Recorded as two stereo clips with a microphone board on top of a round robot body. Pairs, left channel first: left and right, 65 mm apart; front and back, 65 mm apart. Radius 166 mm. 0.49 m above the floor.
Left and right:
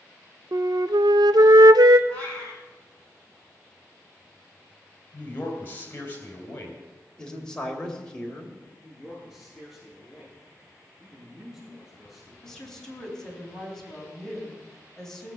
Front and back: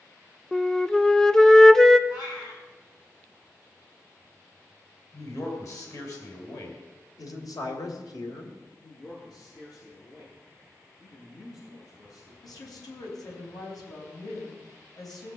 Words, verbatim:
New York was scarcely awake. Isn't Cyrus here? New York was scarcely awake. Even news boys were asleep. mister Stewart said he might as well move as soon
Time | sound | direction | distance
0.5 | a flute | 80° right | 0.6 m
2.1 | a cat meowing | 25° left | 5 m
5.1 | a man speaking | 30° left | 4 m
7.2 | a man speaking | 15° left | 2.5 m
8.8 | a man speaking | 5° left | 9 m
12.4 | a woman speaking | 10° left | 4 m